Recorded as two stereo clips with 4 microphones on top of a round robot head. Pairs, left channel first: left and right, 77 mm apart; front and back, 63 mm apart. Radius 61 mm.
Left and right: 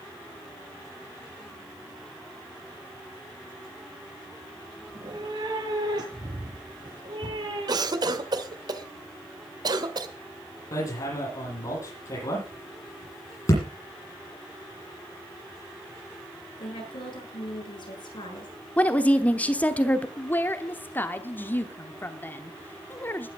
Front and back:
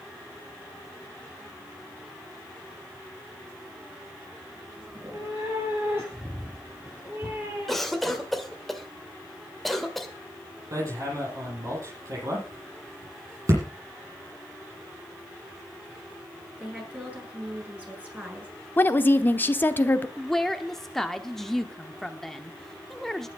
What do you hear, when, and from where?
4.9 s a cat meowing: 125° right, 5.5 m; by 8.2 s 105° right, 8.5 m
7.7 s a cough: 90° right, 1.9 m
10.7 s hammering: 140° left, 10 m
16.6 s a woman speaking: 110° left, 8 m
18.8 s a woman speaking: 30° left, 1.0 m
20.2 s a woman speaking: 75° left, 1.0 m